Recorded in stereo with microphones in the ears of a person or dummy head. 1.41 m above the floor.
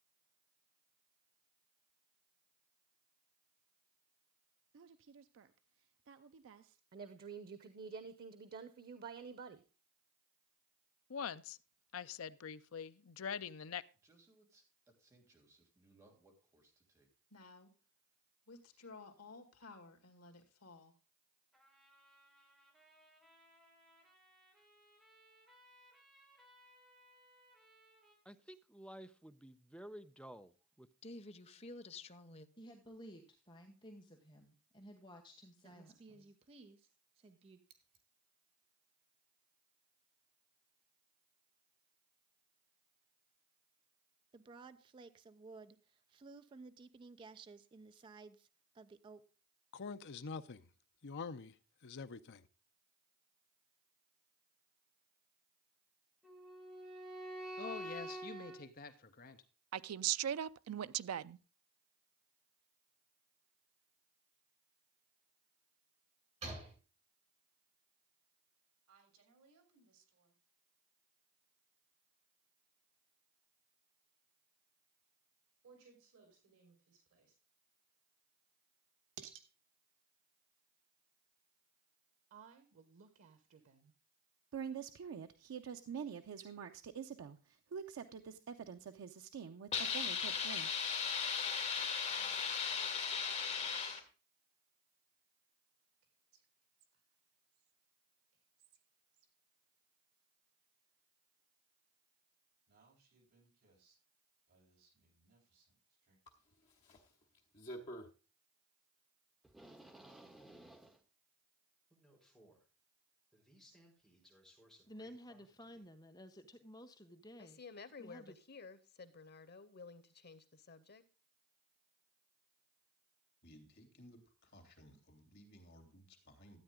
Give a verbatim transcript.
Go to Petersburg. That will be best. I never dreamed you could need anything to be done for you by anybody. Once, I said briefly, dreading the next. Jesuits at Saint Joseph knew not what course to take. Now, withdraw all power and let it fall. I think life would be very dull with... David, you feel it as strongly. He had believed fine things of him and had watched him silently. Let us be as you please, said Bute. The broad flakes of wood flew from the deepening gashes in the sides of the oak. Corinth is nothing. The army is everything. Oh, yes, you may take that for granted. I came straight up and went to bed. I generally open this door. Orchard Slope's the name of his place. I will look after them. During this period, he addressed many of his remarks to Isabel, who accepted this evidence of his esteem with a very good grin. Now she had been kissed by this magnificent stranger. Zipper. Footnote four. These stampedes are a source of... The men had to find them, and as it took most of the day... I see them everywhere but to... here, said Bernardo, willing to change the subject. We had taken the precaution of leaving our boots behind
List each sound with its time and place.
4.7 s a woman speaking: 70° right (ahead or behind), 0.7 m
6.9 s a woman speaking: 50° right (ahead or behind), 0.7 m
11.1 s a woman speaking: 75° left (ahead or behind), 0.5 m
13.9 s a man speaking: 15° right (ahead or behind), 3 m
17.3 s a woman speaking: 85° left, 2 m
21.5 s a trumpet: centre (ahead or behind), 4 m
28.2 s a man speaking: 5° left (ahead or behind), 0.6 m
31.0 s a woman speaking: 35° left (ahead or behind), 0.8 m
32.6 s a woman speaking: 25° left (ahead or behind), 1.2 m
35.6 s a woman speaking: 35° right (ahead or behind), 1.3 m
37.7 s scissors: 50° right (ahead or behind), 1.8 m
44.3 s a woman speaking: 25° right (ahead or behind), 0.9 m
49.7 s a man speaking: 60° left (ahead or behind), 0.6 m
56.2 s a flute: 5° right (ahead or behind), 4.5 m
57.6 s a man speaking: 50° left (ahead or behind), 0.9 m
59.7 s a woman speaking: 80° right, 0.5 m
66.4 s a door slam: 40° right (ahead or behind), 9.5 m
68.9 s a woman speaking: 85° right, 3.5 m
75.6 s a woman speaking: 85° right, 4 m
79.2 s dishes clattering: 75° right (ahead or behind), 1.3 m
82.3 s a woman speaking: 75° right (ahead or behind), 1.2 m
84.5 s a woman speaking: 75° right (ahead or behind), 0.7 m
89.7 s a hiss: 40° left (ahead or behind), 2 m
96.0 s whispering: 80° right, 3 m
102.7 s a man speaking: 60° right (ahead or behind), 9 m
106.3 s a zipper: 30° left (ahead or behind), 1.0 m
109.4 s tape being pulled: centre (ahead or behind), 1.4 m
111.9 s a man speaking: 5° left (ahead or behind), 4.5 m
114.9 s a woman speaking: 20° left (ahead or behind), 0.7 m
117.4 s a woman speaking: 55° left (ahead or behind), 0.9 m
123.4 s a man speaking: 55° left (ahead or behind), 3 m